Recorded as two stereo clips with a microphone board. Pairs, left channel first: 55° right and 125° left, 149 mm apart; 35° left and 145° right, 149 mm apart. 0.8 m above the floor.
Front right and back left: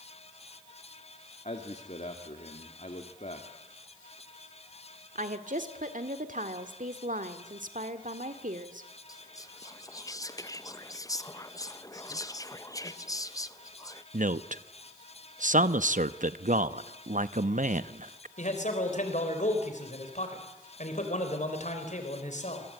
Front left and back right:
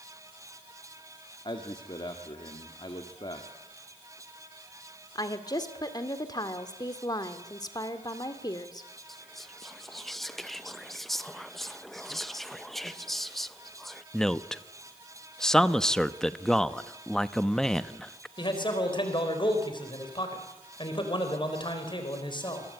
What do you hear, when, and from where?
1.4 s a man speaking: 20° right, 2 m
5.2 s a woman speaking: 95° left, 1.9 m
9.1 s whispering: 55° right, 0.6 m
14.1 s a man speaking: 120° left, 0.8 m
18.4 s a man speaking: 20° right, 4.5 m